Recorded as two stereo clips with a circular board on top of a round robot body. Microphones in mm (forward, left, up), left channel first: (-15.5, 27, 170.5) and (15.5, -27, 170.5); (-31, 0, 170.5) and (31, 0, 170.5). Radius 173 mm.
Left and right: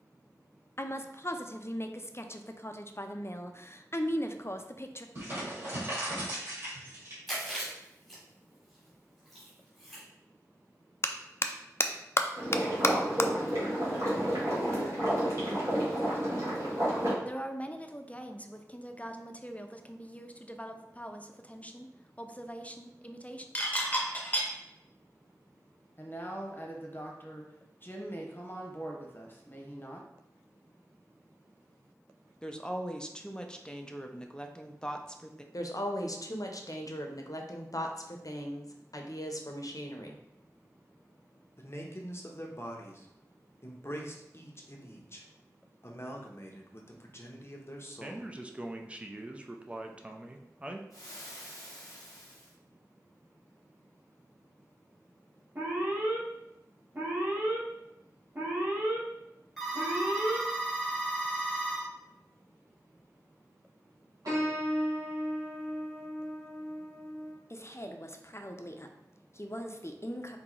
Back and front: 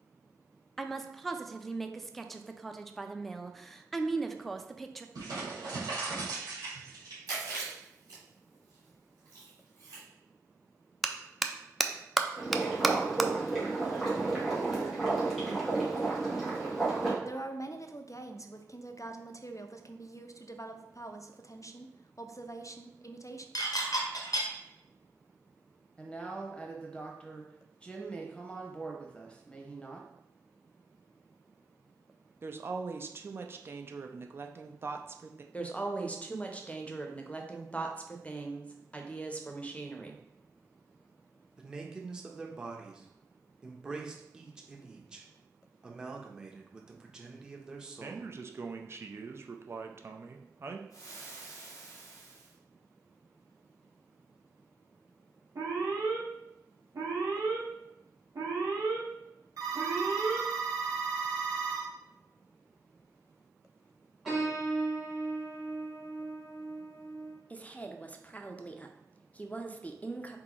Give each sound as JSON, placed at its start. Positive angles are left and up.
{"t": 0.8, "sound": "a woman speaking", "azimuth_deg": 95, "distance_m": 0.6}
{"t": 5.2, "sound": "crumpling", "azimuth_deg": -10, "distance_m": 2.0}
{"t": 7.3, "sound": "chewing", "azimuth_deg": 30, "distance_m": 1.5}
{"t": 11.0, "sound": "a clap", "azimuth_deg": 90, "distance_m": 0.5}
{"t": 12.4, "sound": "boiling", "azimuth_deg": -90, "distance_m": 2.0}
{"t": 17.2, "sound": "a woman speaking", "azimuth_deg": -175, "distance_m": 0.6}
{"t": 23.6, "sound": "dishes clattering", "azimuth_deg": -175, "distance_m": 0.9}
{"t": 26.0, "sound": "a man speaking", "azimuth_deg": 120, "distance_m": 1.2}
{"t": 32.4, "sound": "a woman speaking", "azimuth_deg": 45, "distance_m": 0.6}
{"t": 35.5, "sound": "a woman speaking", "azimuth_deg": 110, "distance_m": 0.7}
{"t": 41.6, "sound": "a man speaking", "azimuth_deg": 75, "distance_m": 0.9}
{"t": 48.0, "sound": "a man speaking", "azimuth_deg": 0, "distance_m": 0.7}
{"t": 50.9, "sound": "frying", "azimuth_deg": 150, "distance_m": 0.7}
{"t": 55.5, "sound": "an alarm", "azimuth_deg": -10, "distance_m": 1.6}
{"t": 59.6, "sound": "a phone ringing", "azimuth_deg": 25, "distance_m": 1.3}
{"t": 64.2, "sound": "a piano", "azimuth_deg": -85, "distance_m": 1.8}
{"t": 67.5, "sound": "a woman speaking", "azimuth_deg": 120, "distance_m": 0.7}